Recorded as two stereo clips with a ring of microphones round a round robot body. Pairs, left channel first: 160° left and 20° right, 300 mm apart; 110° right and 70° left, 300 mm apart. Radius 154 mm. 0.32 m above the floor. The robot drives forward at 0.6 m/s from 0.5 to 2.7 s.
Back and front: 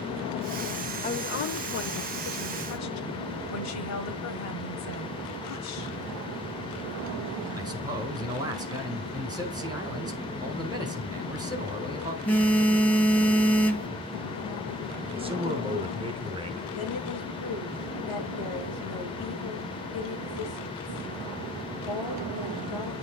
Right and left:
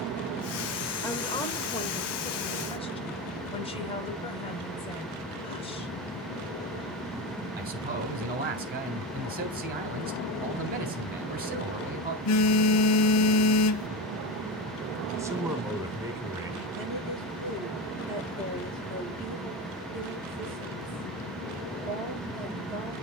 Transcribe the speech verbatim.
I was on the point of putting the question when she held up her hand and said, "Hush." I suppose in Alaska and in the South Sea Islands, all the medicine men were similarly about similar mode of making rain. And it is true that there is no evil in existence. All that God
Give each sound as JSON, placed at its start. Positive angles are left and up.
{"t": 1.0, "sound": "a woman speaking", "azimuth_deg": 175, "distance_m": 0.9}
{"t": 7.5, "sound": "a man speaking", "azimuth_deg": 45, "distance_m": 1.7}
{"t": 12.2, "sound": "a phone buzzing", "azimuth_deg": -120, "distance_m": 0.7}
{"t": 15.1, "sound": "a man speaking", "azimuth_deg": 10, "distance_m": 1.1}
{"t": 16.7, "sound": "a woman speaking", "azimuth_deg": 120, "distance_m": 5.5}